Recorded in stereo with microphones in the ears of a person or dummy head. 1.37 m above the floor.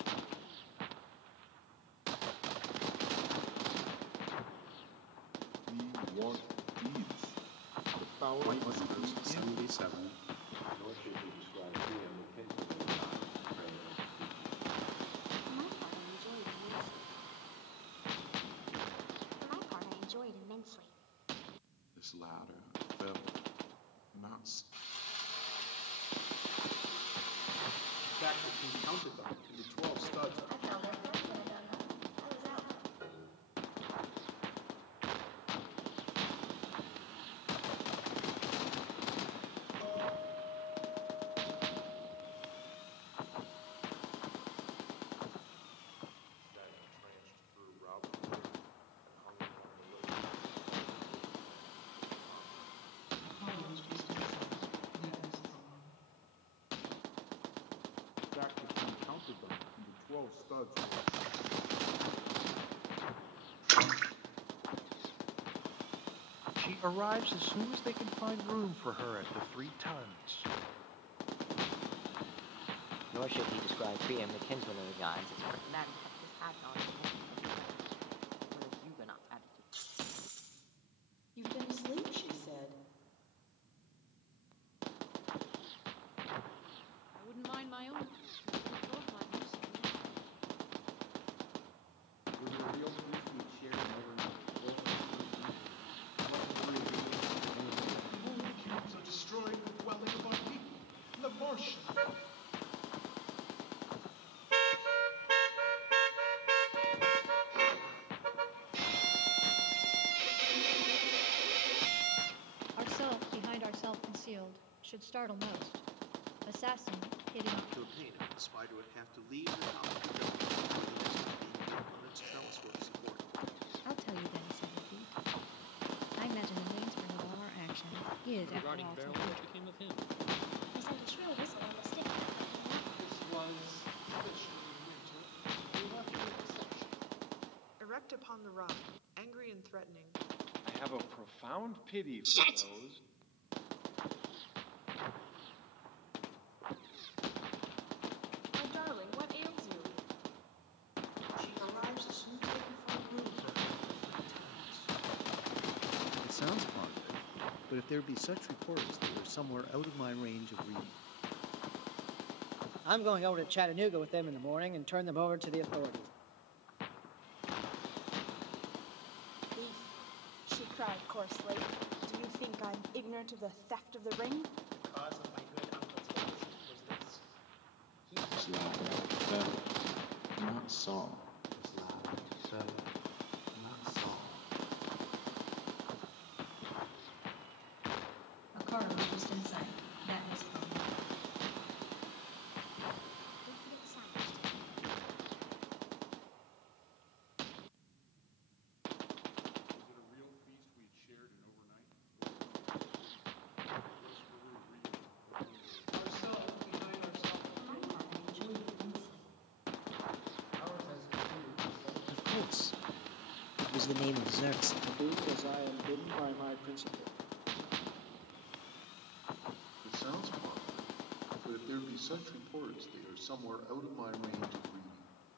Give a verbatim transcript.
We want ease. The power Point was close to seventy-seven. Nor should we describe three and the pinpoint time frame of For my part, I enjoyed it immensely. It's louder. I felt mouse. In fact, the king counted them, and the twelve studs. I felt that first when I done that. I was out. twelve studs. She arrives as soon as they can find room for her at the Three Tons. Nor should he describe Priam, the kinsman of the gods, as the man kept his hat on independent of the flames. It was a Huguenot attitude. You've been asleep, she said. I wouldn't mind my own peace, but I thought my peace was Was it a real peace we had shared in overnight, both on the first night? Was the glory of the village still all there? Behold, the cubes are destroyed, the dwelling of our people, and the Martian. Ourself behind ourself concealed should startle most. Assassin hidden up. To obtain it, the spider would have to leave the top of the dome, where the nest is being built on its trellis work support. I'll tell you then, he said, Rafik. I imagine the mainspring of all our actions is, but regarding after all, Beryl, what became of him? I sent a shrill whistle and the stick kept waking up. This was, especially in winter, a lucky exception. Erect upon the rock, angry and threatening. I have a profound pity for Shut. those... My darling, what ails you? She arrives as soon as they can find room for her at the Three Tons. It sounds positive, but if there be such reports, they are somewhere out of my range of reading. I'm going over to Chattanooga with them in the morning and turn them over to the authorities. Thief, she cried coarsely. Do you think I'm ignorant of the theft of the ring? The cause of my good uncle's haste was this. He this ladder I felt, not saw. This ladder I felt, not saw. A car was just in sight. That is fine. Don't forget the sandwich, Steve. Was it a real feast we had shared in overnight, both on the first night? Was Haru real, or only a... Ourself behind ourself. For my part, I enjoyed it immensely. Ours has completed the study. Of course. It was the name of Xerxes. I do as I am bidden by my principal. It sounds positive, but if there be such reports, they are somewhere out of my range of reading.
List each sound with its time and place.
5.7 s a man speaking: 35° right (ahead or behind), 1.4 m
8.4 s a man speaking: 70° right (ahead or behind), 1.2 m
10.8 s a man speaking: 10° left (ahead or behind), 3.5 m
15.5 s a woman speaking: 75° right (ahead or behind), 1.2 m
19.4 s a woman speaking: 80° right, 1.3 m
21.9 s a man speaking: 75° left (ahead or behind), 2.5 m
24.7 s sawing: 40° left (ahead or behind), 1.6 m
28.0 s a man speaking: 60° left (ahead or behind), 4 m
30.5 s a woman speaking: 15° right (ahead or behind), 7 m
33.0 s a piano: 10° right (ahead or behind), 5.5 m
39.8 s a guitar: 40° left (ahead or behind), 7 m
46.4 s a man speaking: 40° right (ahead or behind), 3.5 m
53.2 s a woman speaking: 30° left (ahead or behind), 10 m
58.2 s a man speaking: 50° left (ahead or behind), 2 m
61.1 s a splash: 55° right (ahead or behind), 0.6 m
66.6 s a man speaking: 5° right (ahead or behind), 0.7 m
73.1 s a man speaking: 10° left (ahead or behind), 0.9 m
75.7 s a woman speaking: 70° right (ahead or behind), 0.9 m
79.7 s keys jangling: 20° right (ahead or behind), 9.5 m
81.4 s a woman speaking: 35° left (ahead or behind), 3.5 m
87.2 s a woman speaking: 5° left (ahead or behind), 1.9 m
92.4 s a man speaking: 70° left (ahead or behind), 2.5 m
98.1 s a man speaking: 50° left (ahead or behind), 7 m
102.0 s a car horn: 35° right (ahead or behind), 2 m
108.7 s a violin: 55° right (ahead or behind), 0.8 m
112.8 s a woman speaking: 35° right (ahead or behind), 0.9 m
117.7 s a man speaking: 75° right (ahead or behind), 1.1 m
122.2 s a squeak: 50° left (ahead or behind), 1.6 m
123.8 s a woman speaking: 40° left (ahead or behind), 0.7 m
128.4 s a man speaking: 55° left (ahead or behind), 0.8 m
130.7 s a woman speaking: 80° left, 2.5 m
132.9 s a man speaking: 25° left (ahead or behind), 4 m
137.8 s a woman speaking: 80° right, 1.1 m
140.7 s a man speaking: centre (ahead or behind), 1.2 m
142.2 s a shout: 65° right (ahead or behind), 0.6 m
148.6 s a woman speaking: 20° right (ahead or behind), 2.5 m
151.4 s a man speaking: 80° left, 5.5 m
156.2 s a man speaking: 55° left (ahead or behind), 0.5 m
162.8 s a man speaking: 30° right (ahead or behind), 0.5 m
169.6 s a woman speaking: 15° right (ahead or behind), 1.0 m
174.8 s a man speaking: centre (ahead or behind), 7.5 m
178.3 s a man speaking: 30° left (ahead or behind), 1.7 m
181.6 s a man speaking: 80° left, 3.5 m
188.5 s a woman speaking: 55° left (ahead or behind), 8 m
193.4 s a woman speaking: 85° left, 3 m
199.7 s a man speaking: 50° left (ahead or behind), 3 m
205.9 s a woman speaking: 75° left (ahead or behind), 8 m
207.6 s a woman speaking: 35° right (ahead or behind), 8 m
210.6 s a man speaking: 5° left (ahead or behind), 7 m
212.1 s a man speaking: 40° left (ahead or behind), 0.6 m
214.8 s a man speaking: 25° right (ahead or behind), 2.5 m
219.8 s a man speaking: 20° right (ahead or behind), 4 m